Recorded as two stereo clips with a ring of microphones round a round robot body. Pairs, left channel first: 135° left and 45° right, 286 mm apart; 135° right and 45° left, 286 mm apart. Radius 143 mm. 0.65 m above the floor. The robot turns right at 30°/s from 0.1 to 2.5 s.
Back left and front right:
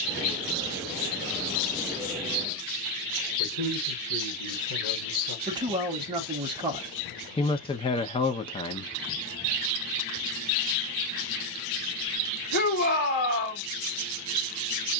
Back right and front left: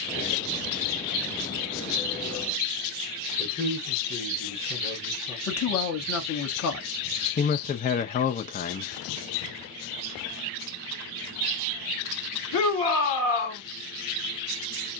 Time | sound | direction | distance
3.4 | a man speaking | 155° left | 3.5 m
5.5 | a man speaking | 115° right | 1.2 m
7.4 | a man speaking | 170° right | 0.5 m
12.5 | a shout | 175° right | 2.5 m